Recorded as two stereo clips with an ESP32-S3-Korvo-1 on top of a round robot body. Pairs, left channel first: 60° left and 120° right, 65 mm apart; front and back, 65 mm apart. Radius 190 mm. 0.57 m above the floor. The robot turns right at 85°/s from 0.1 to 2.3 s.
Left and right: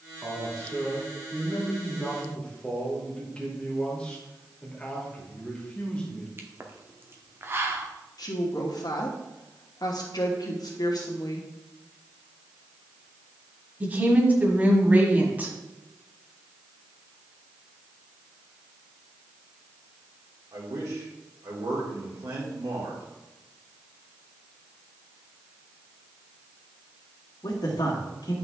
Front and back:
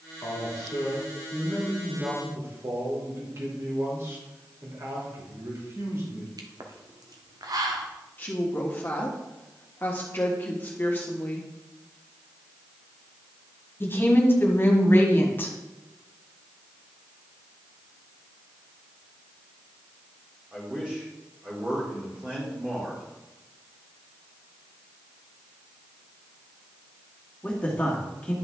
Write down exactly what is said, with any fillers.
Uh, so he remembered me not in the fall when he didn't give me once, and after he refused me. She will grow fat? Asked Judkins fearsomely. He came into the room radiant. I wish I were in the planet Mars. With the thought came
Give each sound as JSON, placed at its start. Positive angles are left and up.
{"t": 0.2, "sound": "a man speaking", "azimuth_deg": -40, "distance_m": 2.5}
{"t": 6.4, "sound": "a pop", "azimuth_deg": -175, "distance_m": 1.4}
{"t": 8.2, "sound": "a woman speaking", "azimuth_deg": 60, "distance_m": 1.4}
{"t": 13.8, "sound": "a woman speaking", "azimuth_deg": -55, "distance_m": 1.7}
{"t": 20.5, "sound": "a man speaking", "azimuth_deg": -110, "distance_m": 2.5}
{"t": 27.4, "sound": "a man speaking", "azimuth_deg": 70, "distance_m": 1.7}